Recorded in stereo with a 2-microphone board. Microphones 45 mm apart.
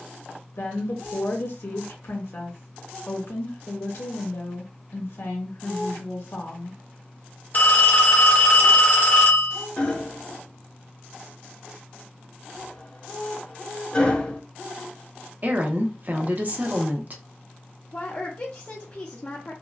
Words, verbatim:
Then the poor deceived princess opened her little window and sang her usual song. Aaron founded a settlement. Why are fifty cents a piece is my price.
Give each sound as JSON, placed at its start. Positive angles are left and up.
{"t": 0.6, "sound": "a woman speaking", "side_deg": 75, "distance_m": 1.1}
{"t": 7.5, "sound": "a phone ringing", "side_deg": 45, "distance_m": 1.1}
{"t": 9.8, "sound": "hammering", "side_deg": 20, "distance_m": 0.9}
{"t": 15.4, "sound": "a woman speaking", "side_deg": -40, "distance_m": 0.7}
{"t": 17.9, "sound": "a woman speaking", "side_deg": 40, "distance_m": 0.6}